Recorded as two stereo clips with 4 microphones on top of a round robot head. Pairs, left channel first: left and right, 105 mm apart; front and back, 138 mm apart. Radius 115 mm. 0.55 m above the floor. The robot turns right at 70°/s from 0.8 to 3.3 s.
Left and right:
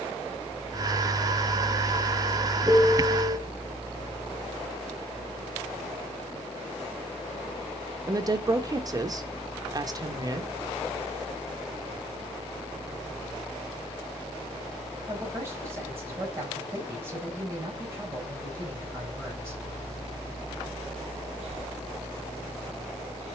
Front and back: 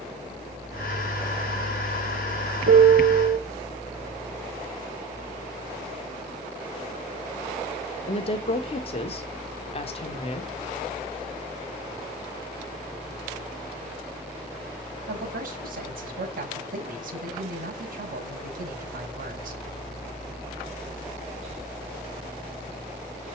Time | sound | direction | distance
2.7 | a piano | 165° right | 1.5 m
8.1 | a woman speaking | 40° right | 1.5 m
15.1 | a man speaking | 160° right | 5 m
21.4 | breathing | 130° right | 5.5 m